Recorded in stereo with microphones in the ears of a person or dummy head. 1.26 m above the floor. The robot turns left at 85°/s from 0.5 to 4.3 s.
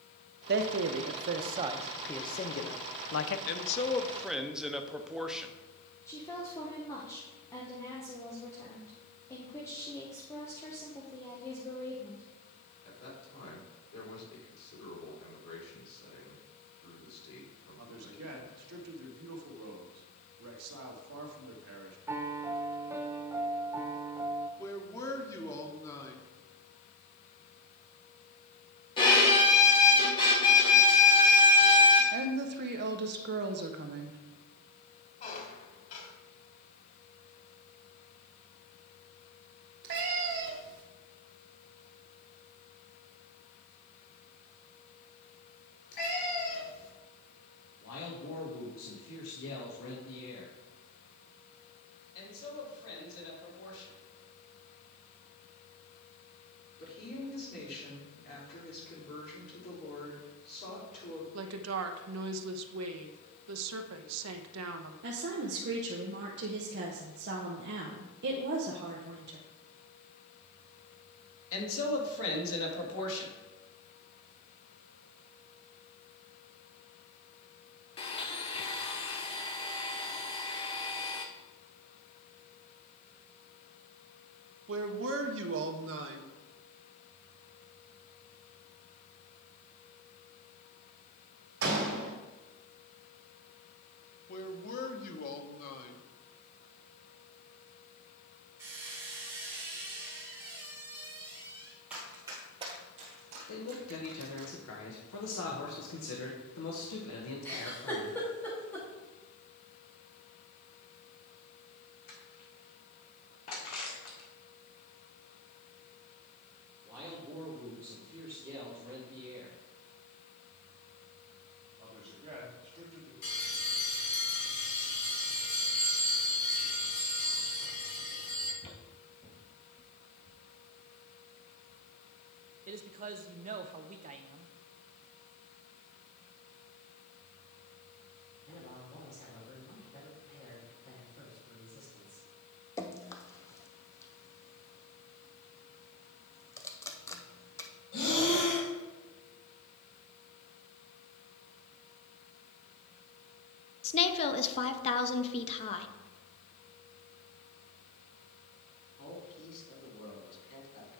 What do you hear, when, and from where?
0.5 s a man speaking: 55° right, 0.7 m; by 3.4 s 60° left, 0.7 m
3.5 s a man speaking: 65° left, 0.7 m; by 5.6 s 5° right, 0.7 m
6.1 s a woman speaking: 15° left (ahead or behind), 1.1 m
12.8 s a man speaking: 75° left (ahead or behind), 3.5 m
17.8 s a man speaking: 80° right, 1.7 m
22.1 s a piano: 15° right (ahead or behind), 0.6 m
24.6 s a man speaking: 15° left (ahead or behind), 1.0 m
29.0 s a violin: 25° left (ahead or behind), 1.8 m
32.1 s a woman speaking: 50° right (ahead or behind), 0.8 m
35.2 s a squeak: 45° left (ahead or behind), 2.5 m
39.8 s a cat meowing: 55° right (ahead or behind), 1.2 m
45.9 s a cat meowing: 65° left (ahead or behind), 4.5 m
47.8 s a man speaking: 70° left (ahead or behind), 1.7 m
52.1 s a man speaking: 80° left, 3 m
56.8 s a woman speaking: 50° left (ahead or behind), 3.5 m
61.3 s a woman speaking: 80° right, 0.8 m
65.0 s a woman speaking: 50° right (ahead or behind), 0.8 m
71.5 s a man speaking: 75° left (ahead or behind), 2 m
78.0 s a blender: 30° left (ahead or behind), 0.7 m
84.7 s a man speaking: 65° right (ahead or behind), 0.9 m
91.6 s a door slam: 70° right (ahead or behind), 2 m
94.3 s a man speaking: 45° left (ahead or behind), 1.1 m
98.6 s a squeak: 10° right (ahead or behind), 2.0 m
101.9 s running footsteps: centre (ahead or behind), 1.9 m; by 104.5 s 60° right (ahead or behind), 2.5 m
103.5 s a man speaking: 75° left (ahead or behind), 1.2 m
107.5 s a giggle: 10° left (ahead or behind), 2 m
112.1 s crushing: 50° left (ahead or behind), 1.9 m
116.8 s a man speaking: 10° right (ahead or behind), 1.7 m
121.8 s a man speaking: 25° right (ahead or behind), 2.0 m
123.2 s a bell: 60° left (ahead or behind), 4 m
128.6 s footsteps: 25° left (ahead or behind), 1.4 m; by 131.8 s 55° right (ahead or behind), 2 m
132.7 s a man speaking: 35° right (ahead or behind), 0.6 m
138.5 s a man speaking: 40° left (ahead or behind), 2.5 m
142.8 s dripping: 15° left (ahead or behind), 0.6 m
147.9 s breathing: 80° left, 4 m
153.8 s a woman speaking: 30° left (ahead or behind), 0.7 m
159.0 s a man speaking: 50° left (ahead or behind), 2.5 m